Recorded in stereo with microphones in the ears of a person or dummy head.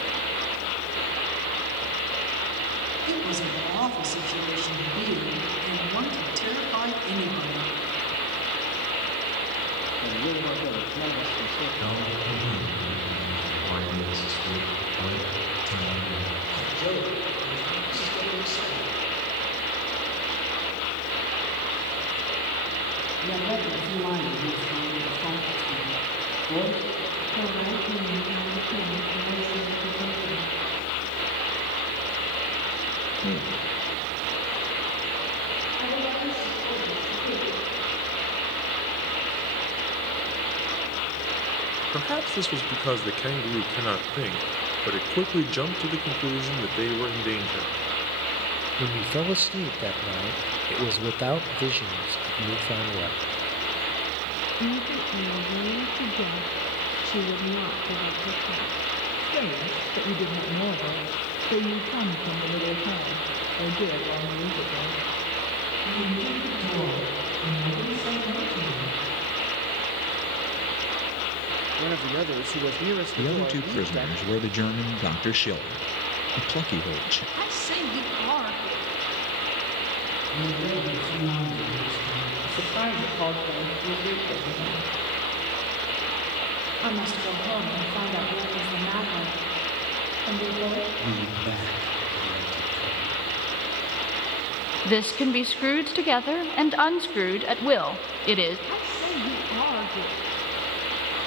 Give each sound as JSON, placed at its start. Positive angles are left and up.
{"t": 3.1, "sound": "a woman speaking", "side_deg": -85, "distance_m": 3.5}
{"t": 10.0, "sound": "a man speaking", "side_deg": 60, "distance_m": 1.8}
{"t": 11.8, "sound": "a man speaking", "side_deg": 80, "distance_m": 7.0}
{"t": 16.5, "sound": "a man speaking", "side_deg": 50, "distance_m": 5.5}
{"t": 23.2, "sound": "a man speaking", "side_deg": 10, "distance_m": 3.0}
{"t": 27.4, "sound": "a woman speaking", "side_deg": 60, "distance_m": 7.0}
{"t": 33.2, "sound": "a man speaking", "side_deg": 35, "distance_m": 1.8}
{"t": 35.8, "sound": "a woman speaking", "side_deg": 75, "distance_m": 5.5}
{"t": 41.9, "sound": "a man speaking", "side_deg": 0, "distance_m": 0.9}
{"t": 48.8, "sound": "a man speaking", "side_deg": -10, "distance_m": 0.6}
{"t": 54.6, "sound": "a woman speaking", "side_deg": 80, "distance_m": 1.2}
{"t": 59.2, "sound": "a woman speaking", "side_deg": 55, "distance_m": 1.4}
{"t": 65.8, "sound": "a woman speaking", "side_deg": 10, "distance_m": 9.0}
{"t": 71.8, "sound": "a man speaking", "side_deg": -60, "distance_m": 0.9}
{"t": 73.2, "sound": "a man speaking", "side_deg": 40, "distance_m": 0.6}
{"t": 77.4, "sound": "a woman speaking", "side_deg": -70, "distance_m": 1.9}
{"t": 80.3, "sound": "a man speaking", "side_deg": 5, "distance_m": 7.0}
{"t": 82.5, "sound": "a woman speaking", "side_deg": 35, "distance_m": 2.5}
{"t": 86.8, "sound": "a woman speaking", "side_deg": -25, "distance_m": 3.0}
{"t": 91.0, "sound": "a man speaking", "side_deg": -60, "distance_m": 3.0}
{"t": 94.8, "sound": "a woman speaking", "side_deg": 10, "distance_m": 0.6}
{"t": 98.7, "sound": "a woman speaking", "side_deg": 65, "distance_m": 1.4}